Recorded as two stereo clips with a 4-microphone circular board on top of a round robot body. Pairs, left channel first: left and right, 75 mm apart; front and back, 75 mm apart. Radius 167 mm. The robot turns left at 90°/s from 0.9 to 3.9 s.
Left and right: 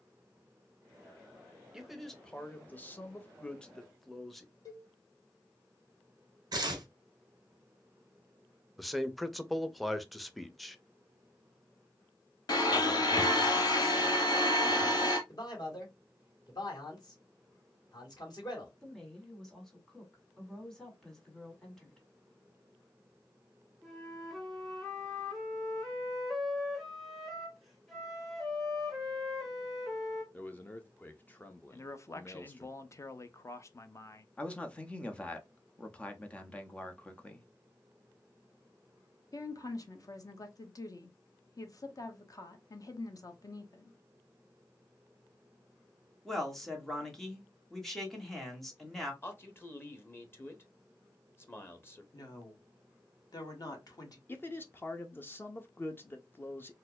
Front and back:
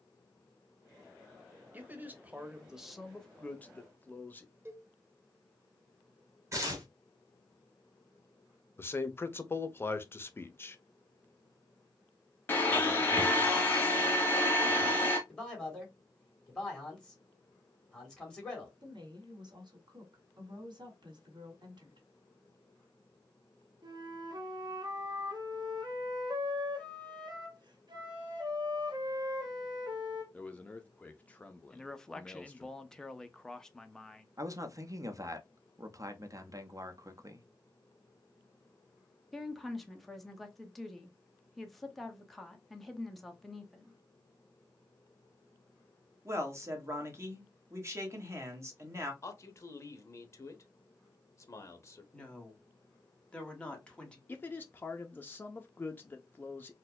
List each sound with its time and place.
1.7 s a man speaking: 160° right, 1.0 m; by 4.5 s 5° left, 1.0 m
4.7 s a cowbell: 120° left, 1.3 m
6.5 s tearing paper: 130° right, 0.8 m
8.8 s a man speaking: straight ahead, 0.8 m
12.5 s a blender: 60° left, 0.5 m
15.3 s a man speaking: 70° left, 2.5 m
18.8 s a woman speaking: 175° left, 1.8 m
23.8 s a flute: straight behind, 1.3 m
30.3 s a man speaking: 50° left, 0.7 m
31.7 s a man speaking: 80° left, 0.7 m
34.4 s a man speaking: 160° left, 0.9 m
39.3 s a woman speaking: 85° left, 1.1 m
46.2 s a man speaking: 170° left, 1.5 m
49.2 s a man speaking: 40° left, 1.2 m
52.1 s a woman speaking: 70° left, 1.5 m
54.3 s a man speaking: 45° left, 0.7 m